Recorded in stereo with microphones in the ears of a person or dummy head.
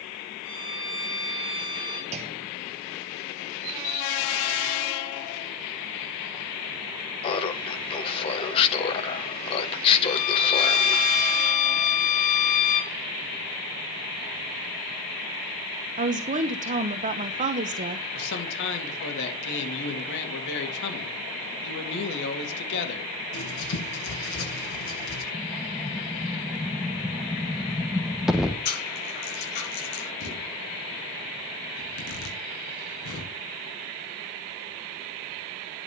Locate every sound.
0.4 s a violin: 20° left (ahead or behind), 5.5 m
2.1 s a clunk: 35° right (ahead or behind), 1.0 m
7.2 s laughter: 30° left (ahead or behind), 1.3 m
10.0 s a violin: 45° left (ahead or behind), 2.5 m
16.0 s a woman speaking: 40° right (ahead or behind), 1.0 m
18.1 s a man speaking: 65° left (ahead or behind), 3 m
23.3 s writing: 80° left, 7.5 m
25.3 s an explosion: 5° right (ahead or behind), 1.0 m
28.6 s a rattle: 65° left (ahead or behind), 7 m
30.2 s a thud: 65° left (ahead or behind), 5.5 m
31.8 s a zipper: 80° left, 5.5 m